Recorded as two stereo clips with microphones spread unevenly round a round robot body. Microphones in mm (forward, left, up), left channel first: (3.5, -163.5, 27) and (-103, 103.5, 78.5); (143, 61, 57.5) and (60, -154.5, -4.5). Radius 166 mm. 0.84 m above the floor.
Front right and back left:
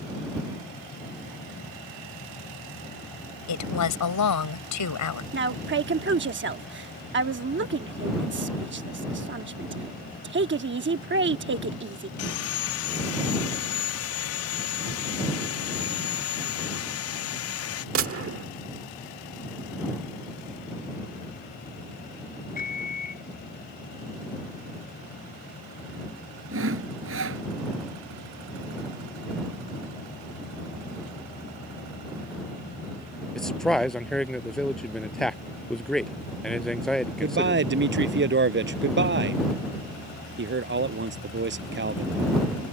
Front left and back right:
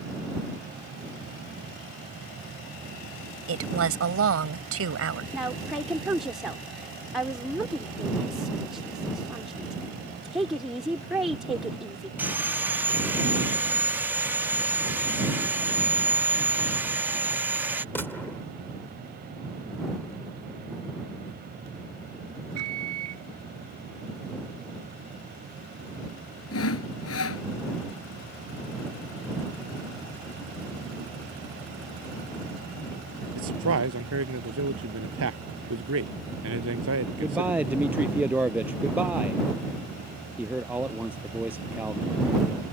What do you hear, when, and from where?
3.5 s a woman speaking: 95° right
5.3 s a woman speaking: 165° left
12.2 s sawing: 35° right
17.9 s a gunshot: 155° left
22.6 s a microwave: 130° right
26.5 s sawing: 60° left
33.4 s a man speaking: 155° right
37.2 s a man speaking: 165° left